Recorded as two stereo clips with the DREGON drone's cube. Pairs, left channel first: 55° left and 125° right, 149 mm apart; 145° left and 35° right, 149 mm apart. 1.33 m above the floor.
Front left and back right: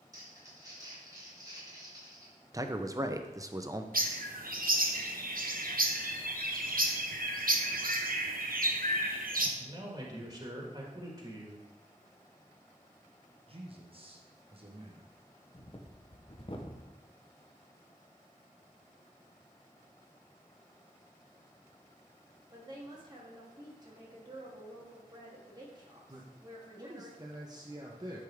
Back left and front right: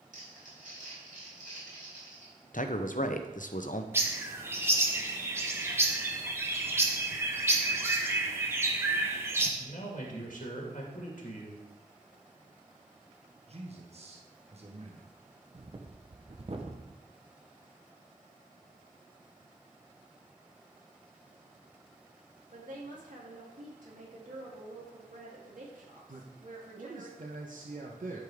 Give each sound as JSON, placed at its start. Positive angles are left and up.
{"t": 0.1, "sound": "crumpling", "azimuth_deg": -60, "distance_m": 3.5}
{"t": 2.5, "sound": "a man speaking", "azimuth_deg": 170, "distance_m": 0.6}
{"t": 3.9, "sound": "a bird", "azimuth_deg": -110, "distance_m": 0.9}
{"t": 9.6, "sound": "a man speaking", "azimuth_deg": 170, "distance_m": 1.7}
{"t": 13.5, "sound": "a man speaking", "azimuth_deg": -75, "distance_m": 1.3}
{"t": 15.5, "sound": "breathing", "azimuth_deg": 10, "distance_m": 0.8}
{"t": 22.5, "sound": "a woman speaking", "azimuth_deg": -65, "distance_m": 2.5}
{"t": 26.1, "sound": "a man speaking", "azimuth_deg": -60, "distance_m": 0.9}